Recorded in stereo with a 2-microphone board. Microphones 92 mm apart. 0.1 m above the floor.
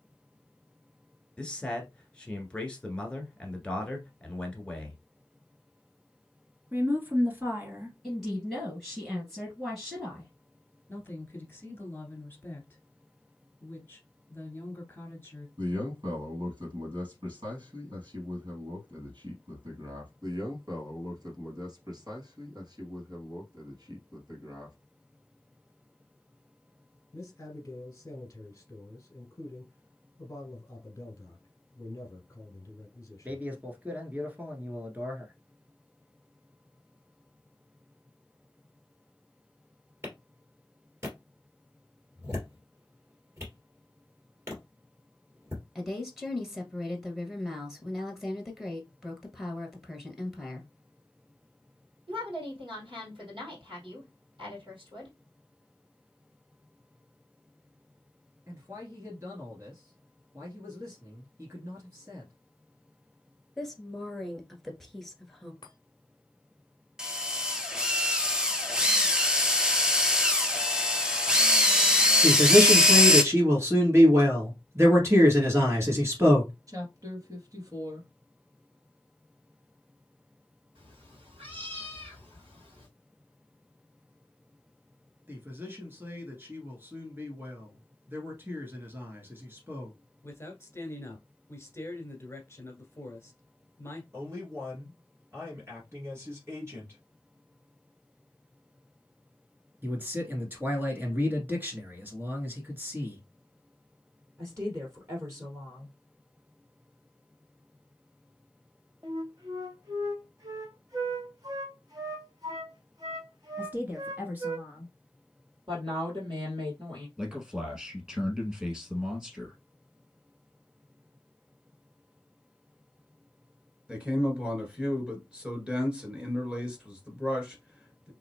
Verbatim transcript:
This said, she embraced the mother and the daughter and went away. Remove from the fire. Indeed, no, she answered. Why should I? Nothing could exceed the love and respect which the younger cottager... The young fellow looked at Modeste precisely as she would have looked at a cheek lithograph. The young fellow looked at Modeste precisely as she would have looked at a cheek lithograph. Miss Abigail's sanitary stores, including a bottle of Apodeldoc, were never called into requisition. Baby is both good and beautiful, and you will adore her. A day's journey separated the river mouths when Alexander the Great broke the power of the Persian Empire. You haven't anything on hand for the night, have you? Added Hurstwood. And why he had done all this, why he was listening, he could not have said. This marring of the peace of hope. The physician prayed that she will soon be well. There were tears in his eyes as he spoke. Chapter fifty-four. The physicians say that she will soon be well. There were tears in his eyes as he spoke. Without standing up, we stared in the direction of the forest. My... Only one. I am acting as his agent. He would sit in the twilight and read a dictionary as long as he could see. I stayed there for ever so long. I stayed there for ever so long. But now the man made no answer. Like a flash, she turned and faced the monster. They came upon a few, but so dense and interlaced was the brush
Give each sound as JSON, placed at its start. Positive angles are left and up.
{"t": 1.4, "sound": "a man speaking", "side_deg": 10, "distance_m": 1.2}
{"t": 6.7, "sound": "a woman speaking", "side_deg": -20, "distance_m": 1.3}
{"t": 8.0, "sound": "a woman speaking", "side_deg": -5, "distance_m": 1.9}
{"t": 10.9, "sound": "a woman speaking", "side_deg": 25, "distance_m": 1.3}
{"t": 15.6, "sound": "a man speaking", "side_deg": -60, "distance_m": 3.0}
{"t": 20.2, "sound": "a man speaking", "side_deg": -45, "distance_m": 2.0}
{"t": 27.1, "sound": "a man speaking", "side_deg": 25, "distance_m": 1.7}
{"t": 33.2, "sound": "a man speaking", "side_deg": -20, "distance_m": 1.1}
{"t": 40.0, "sound": "a clap", "side_deg": -30, "distance_m": 2.0}
{"t": 45.8, "sound": "a woman speaking", "side_deg": -5, "distance_m": 1.3}
{"t": 52.1, "sound": "a woman speaking", "side_deg": -65, "distance_m": 2.5}
{"t": 58.5, "sound": "a man speaking", "side_deg": -30, "distance_m": 1.6}
{"t": 63.6, "sound": "a woman speaking", "side_deg": 5, "distance_m": 1.3}
{"t": 65.6, "sound": "a chime", "side_deg": 50, "distance_m": 0.9}
{"t": 67.0, "sound": "a drill", "side_deg": -10, "distance_m": 0.8}
{"t": 72.2, "sound": "a man speaking", "side_deg": -30, "distance_m": 2.0}
{"t": 76.7, "sound": "a woman speaking", "side_deg": -40, "distance_m": 2.0}
{"t": 80.8, "sound": "a cat meowing", "side_deg": -85, "distance_m": 2.0}
{"t": 85.3, "sound": "a man speaking", "side_deg": -25, "distance_m": 1.1}
{"t": 90.2, "sound": "a man speaking", "side_deg": 25, "distance_m": 1.3}
{"t": 94.1, "sound": "a man speaking", "side_deg": -30, "distance_m": 2.0}
{"t": 99.8, "sound": "a man speaking", "side_deg": -20, "distance_m": 1.3}
{"t": 104.4, "sound": "a woman speaking", "side_deg": -30, "distance_m": 1.9}
{"t": 109.0, "sound": "a flute", "side_deg": -40, "distance_m": 0.9}
{"t": 113.6, "sound": "a woman speaking", "side_deg": -20, "distance_m": 1.1}
{"t": 115.7, "sound": "a woman speaking", "side_deg": -60, "distance_m": 2.5}
{"t": 117.2, "sound": "a man speaking", "side_deg": -10, "distance_m": 1.8}
{"t": 123.9, "sound": "a man speaking", "side_deg": -10, "distance_m": 1.6}